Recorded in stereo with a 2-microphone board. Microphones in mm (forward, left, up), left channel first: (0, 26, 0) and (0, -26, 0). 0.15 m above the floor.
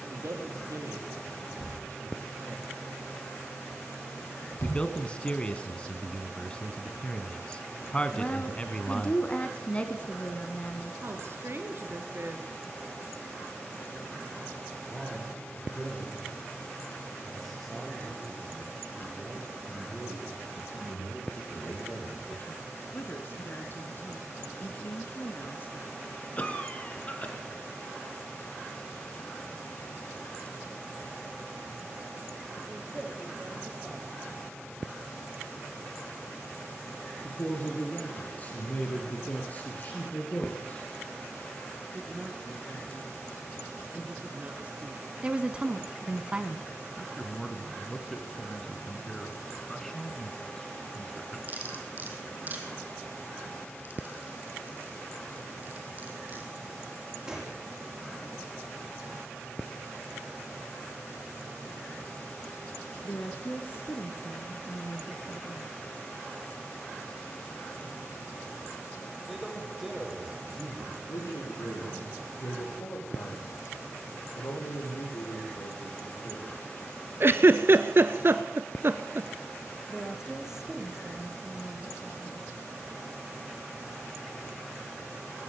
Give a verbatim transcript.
We built the mysteriousness of the universe into the pyramids, carved it into Well, every they line. do act negatively on man-made How cultures. strange this is. Why pyramids as scientifically right and good unique identity? Bluebirds can direct you to post eighteen two now. Because of the rapids made of the guts of sheep or goats. It melted into ice, and he could not see. There was a tumult, then silence. After Mortimer looked at Holmes with an air of professional interest, mister Hitchcock said, There are few exceedances in the legislature. They don't dare use visual words during court arguments, but only immediately they get convicted. There are few exceedances in the legislature.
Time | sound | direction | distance
0.1 | a man speaking | 75° right (ahead or behind) | 5.5 m
1.6 | a thud | 55° left (ahead or behind) | 8.5 m
4.6 | a man speaking | 20° left (ahead or behind) | 1.2 m
8.1 | a woman speaking | 20° left (ahead or behind) | 1.4 m
11.0 | a woman speaking | 50° right (ahead or behind) | 2 m
14.9 | a man speaking | centre (ahead or behind) | 8 m
20.6 | a man speaking | 40° left (ahead or behind) | 5.5 m
22.9 | a woman speaking | 45° left (ahead or behind) | 1.8 m
26.4 | a cough | 25° left (ahead or behind) | 2.5 m
32.7 | a woman speaking | 15° right (ahead or behind) | 6 m
37.2 | a man speaking | 30° left (ahead or behind) | 3.5 m
41.8 | a woman speaking | 30° right (ahead or behind) | 3 m
45.2 | a woman speaking | 20° right (ahead or behind) | 1.0 m
47.0 | a man speaking | 10° left (ahead or behind) | 1.5 m
51.5 | cutlery clinking | 35° right (ahead or behind) | 3.5 m
57.3 | a gunshot | 15° right (ahead or behind) | 7 m
63.0 | a woman speaking | 40° left (ahead or behind) | 2.0 m
69.3 | a man speaking | 10° right (ahead or behind) | 7 m
71.1 | a man speaking | 75° left (ahead or behind) | 6.5 m
77.2 | a giggle | 50° right (ahead or behind) | 0.9 m
79.9 | a woman speaking | 10° right (ahead or behind) | 3.5 m